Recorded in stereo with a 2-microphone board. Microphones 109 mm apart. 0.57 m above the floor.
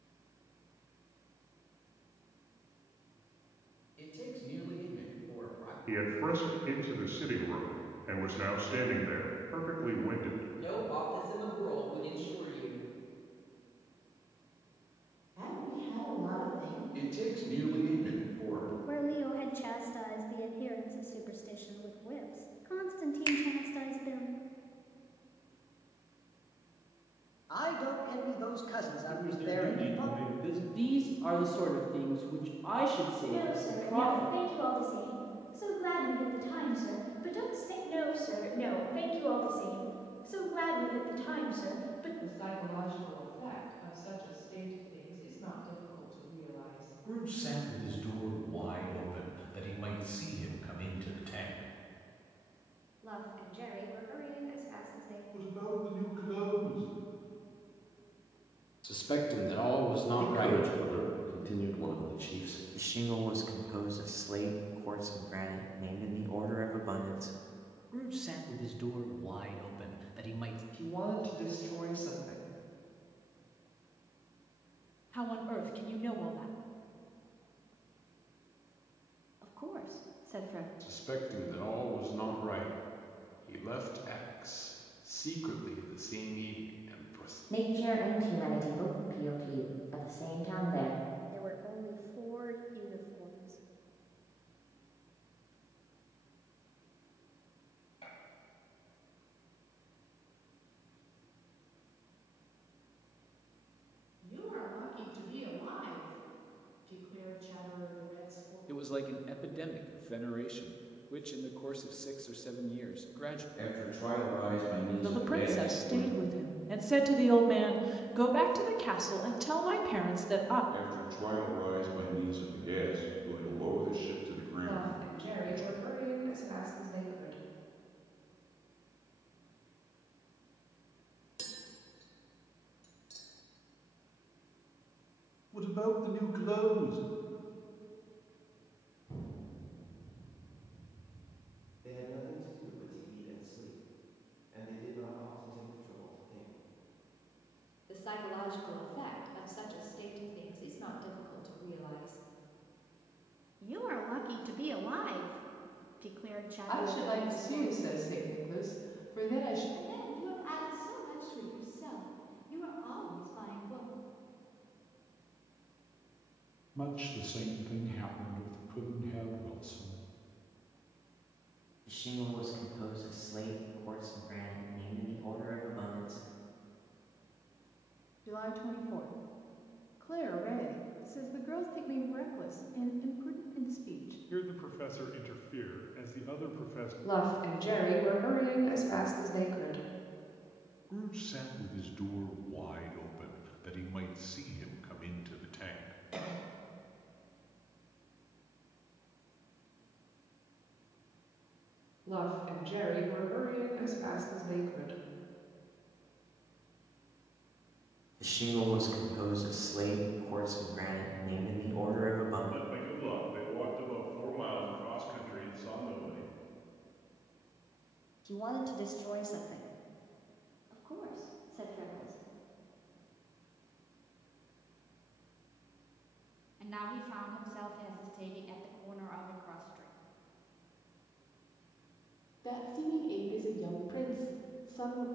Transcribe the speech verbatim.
He had frisked into the sitting room, and was now standing there, perfectly winded. It takes nearly a minute for a pr- Where Leo had chastised the adherents of superstition with whips, Constantine chastised them. These are the sort of things which I should say No, to the sir, no, prophet. thank you all the same. So glad we hit the time, sir, but don't stay. No, sir, no, thank you all the same. So glad we hit the time, sir, but The psychological effect of such a state of things is not difficult to realize. Scrooge sat with his door wide open that he might see him come into the tank. Fluff and Jerry were hurrying as fast as they. What about the new clothes? Suspecting that all was not Take right, courage, brother, continued one of the chiefs. the shingle was composed of slate, quartz, and granite, named in the order of abundance. Scrooge sat with his door wide open that he might. He wanted to destroy something. How on earth can you know all that? Of course, said Fred. Suspecting that all was not right, he left X secretly the same evening and proceeded. Nature and humanity both appeal to you at the same time there. There were only four uniforms. You are lucky to be alive, declared Chatterer the Red Squirrel. It was like an epidemic of veneration, which in the course of six or seven years gradually. After trial rise, my niece. So the princess stayed with him and said to the old man, "Go back to the castle and tell my parents that I." After trial rise by means of the gas, going to lower the ship to the ground. Fluff and Jerry were hurrying as fast as they could. What about the new clothes? They had nothing to do but to eat and sleep, and they did not often take the trouble to think. The psychological effect of such a state of things is not difficult to realize. You are lucky to be alive, declared Chatterer. I should like to see you, said Saint Nicholas, for then I should. And then you have added so much to it yourself. You are always buying books. Much the same thing happened with Pudd'nhead Wilson. The shingle was composed of slate, quartz, and granite, named in the order of abundance. July twenty-fourth. Claire Ray says the girls think me reckless and imprudent in speech. Here the professor interfered as the other professor. Fluff and Jerry were hurrying as fast as they could. Scrooge sat with his door wide open that he might see him come into the tank. Fluff and Jerry were hurrying as fast as they could. The shingle was composed of slate, quartz, and granite, named in the order of abundance. But by good luck, they walked about four miles across country and saw nobody. He wanted to destroy something. Of course, said Freckles. And now he found himself hesitating at the corner of a cross street. That seeming ape is a young prince, son of a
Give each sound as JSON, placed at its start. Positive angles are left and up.
{"t": 4.0, "sound": "a man speaking", "side_deg": 15, "distance_m": 2.5}
{"t": 5.9, "sound": "a man speaking", "side_deg": -20, "distance_m": 1.1}
{"t": 10.6, "sound": "a woman speaking", "side_deg": 65, "distance_m": 2.5}
{"t": 15.4, "sound": "a woman speaking", "side_deg": -25, "distance_m": 2.5}
{"t": 16.9, "sound": "a man speaking", "side_deg": -15, "distance_m": 2.0}
{"t": 18.9, "sound": "a woman speaking", "side_deg": 20, "distance_m": 0.7}
{"t": 23.3, "sound": "a finger snap", "side_deg": 40, "distance_m": 0.6}
{"t": 27.5, "sound": "a man speaking", "side_deg": 35, "distance_m": 0.8}
{"t": 29.1, "sound": "a man speaking", "side_deg": -5, "distance_m": 1.2}
{"t": 30.8, "sound": "a man speaking", "side_deg": 0, "distance_m": 0.7}
{"t": 33.2, "sound": "a woman speaking", "side_deg": 25, "distance_m": 2.0}
{"t": 37.8, "sound": "a woman speaking", "side_deg": 10, "distance_m": 1.6}
{"t": 42.2, "sound": "a woman speaking", "side_deg": 65, "distance_m": 2.5}
{"t": 47.0, "sound": "a man speaking", "side_deg": 10, "distance_m": 2.5}
{"t": 53.0, "sound": "a woman speaking", "side_deg": -15, "distance_m": 1.7}
{"t": 55.3, "sound": "a man speaking", "side_deg": 5, "distance_m": 2.5}
{"t": 58.8, "sound": "a man speaking", "side_deg": 45, "distance_m": 0.9}
{"t": 60.2, "sound": "a man speaking", "side_deg": 20, "distance_m": 1.2}
{"t": 62.8, "sound": "a man speaking", "side_deg": -25, "distance_m": 0.7}
{"t": 67.9, "sound": "a man speaking", "side_deg": -5, "distance_m": 0.8}
{"t": 70.7, "sound": "a woman speaking", "side_deg": 15, "distance_m": 1.3}
{"t": 75.1, "sound": "a woman speaking", "side_deg": 15, "distance_m": 0.8}
{"t": 79.4, "sound": "a woman speaking", "side_deg": -20, "distance_m": 0.7}
{"t": 80.8, "sound": "a man speaking", "side_deg": 25, "distance_m": 1.0}
{"t": 87.5, "sound": "a woman speaking", "side_deg": 25, "distance_m": 1.0}
{"t": 91.3, "sound": "a woman speaking", "side_deg": -25, "distance_m": 0.6}
{"t": 98.0, "sound": "a gunshot", "side_deg": 65, "distance_m": 1.9}
{"t": 104.2, "sound": "a woman speaking", "side_deg": -65, "distance_m": 2.5}
{"t": 108.7, "sound": "a man speaking", "side_deg": 5, "distance_m": 0.6}
{"t": 113.6, "sound": "a man speaking", "side_deg": 15, "distance_m": 3.0}
{"t": 115.0, "sound": "a woman speaking", "side_deg": -5, "distance_m": 0.7}
{"t": 120.7, "sound": "a man speaking", "side_deg": -45, "distance_m": 1.3}
{"t": 124.6, "sound": "a woman speaking", "side_deg": -50, "distance_m": 2.5}
{"t": 131.4, "sound": "tapping", "side_deg": 80, "distance_m": 1.1}
{"t": 135.5, "sound": "a man speaking", "side_deg": 30, "distance_m": 0.9}
{"t": 139.1, "sound": "an explosion", "side_deg": 30, "distance_m": 1.2}
{"t": 141.8, "sound": "a man speaking", "side_deg": -5, "distance_m": 2.0}
{"t": 147.9, "sound": "a woman speaking", "side_deg": 50, "distance_m": 1.3}
{"t": 153.6, "sound": "a woman speaking", "side_deg": -15, "distance_m": 0.8}
{"t": 156.7, "sound": "a woman speaking", "side_deg": 30, "distance_m": 0.9}
{"t": 159.8, "sound": "a woman speaking", "side_deg": 15, "distance_m": 1.4}
{"t": 166.8, "sound": "a man speaking", "side_deg": 10, "distance_m": 1.0}
{"t": 171.9, "sound": "a man speaking", "side_deg": 10, "distance_m": 1.3}
{"t": 178.3, "sound": "a woman speaking", "side_deg": 25, "distance_m": 0.8}
{"t": 184.3, "sound": "a man speaking", "side_deg": 20, "distance_m": 0.7}
{"t": 187.0, "sound": "a woman speaking", "side_deg": 35, "distance_m": 1.1}
{"t": 190.9, "sound": "a man speaking", "side_deg": 5, "distance_m": 0.8}
{"t": 196.1, "sound": "a cough", "side_deg": -10, "distance_m": 1.3}
{"t": 202.1, "sound": "a woman speaking", "side_deg": -65, "distance_m": 1.5}
{"t": 208.2, "sound": "a man speaking", "side_deg": -30, "distance_m": 1.3}
{"t": 212.5, "sound": "a man speaking", "side_deg": 5, "distance_m": 2.5}
{"t": 218.2, "sound": "a woman speaking", "side_deg": 35, "distance_m": 0.8}
{"t": 220.7, "sound": "a woman speaking", "side_deg": -30, "distance_m": 1.0}
{"t": 226.6, "sound": "a woman speaking", "side_deg": -10, "distance_m": 0.9}
{"t": 232.4, "sound": "a woman speaking", "side_deg": 40, "distance_m": 1.3}